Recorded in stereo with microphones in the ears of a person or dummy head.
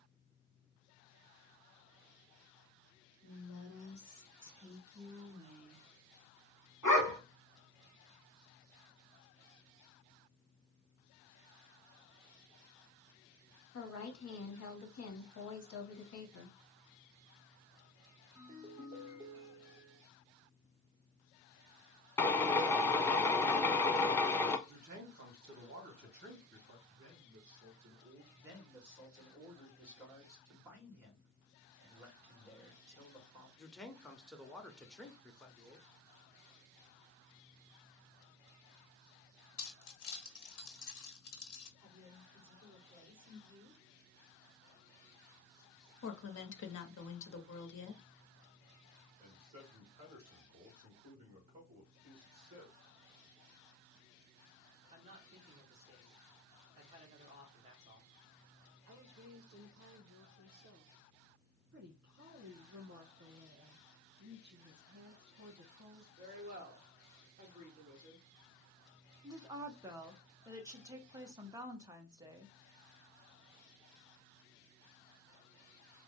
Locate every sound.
3.2 s a woman speaking: 65° left (ahead or behind), 1.1 m; by 5.9 s 45° right (ahead or behind), 1.2 m
6.8 s a dog barking: 10° right (ahead or behind), 2 m
13.7 s a woman speaking: 85° left, 1.3 m
18.4 s a ringtone: 25° right (ahead or behind), 1.8 m
22.2 s a drill: 20° left (ahead or behind), 0.5 m
24.7 s a man speaking: 50° right (ahead or behind), 1.6 m
26.9 s a man speaking: 35° right (ahead or behind), 1.0 m
28.3 s a man speaking: 15° right (ahead or behind), 1.6 m
33.6 s a man speaking: 5° left (ahead or behind), 0.6 m
39.6 s keys jangling: 65° left (ahead or behind), 1.3 m
41.8 s a woman speaking: 30° right (ahead or behind), 1.8 m
46.0 s a woman speaking: 70° left (ahead or behind), 0.9 m
49.2 s a man speaking: 40° right (ahead or behind), 1.4 m
54.9 s a man speaking: 35° right (ahead or behind), 0.9 m
58.9 s a woman speaking: 60° right (ahead or behind), 0.8 m
61.7 s a woman speaking: 70° right (ahead or behind), 1.3 m
66.2 s a woman speaking: 45° right (ahead or behind), 0.8 m
69.2 s a woman speaking: 20° right (ahead or behind), 0.6 m